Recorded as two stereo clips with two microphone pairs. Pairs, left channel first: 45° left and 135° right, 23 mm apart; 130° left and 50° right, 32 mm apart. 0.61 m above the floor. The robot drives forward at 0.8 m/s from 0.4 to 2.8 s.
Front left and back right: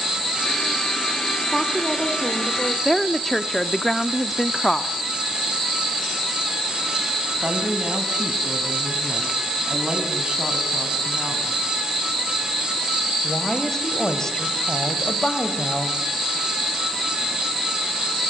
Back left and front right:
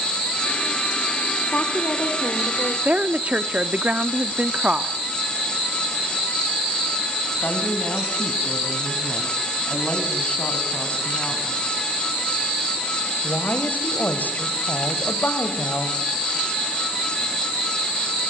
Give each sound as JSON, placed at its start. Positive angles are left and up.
{"t": 1.5, "sound": "a woman speaking", "azimuth_deg": 105, "distance_m": 2.0}
{"t": 2.9, "sound": "a woman speaking", "azimuth_deg": -25, "distance_m": 0.8}
{"t": 7.4, "sound": "a woman speaking", "azimuth_deg": 175, "distance_m": 5.0}
{"t": 13.2, "sound": "a woman speaking", "azimuth_deg": 110, "distance_m": 4.0}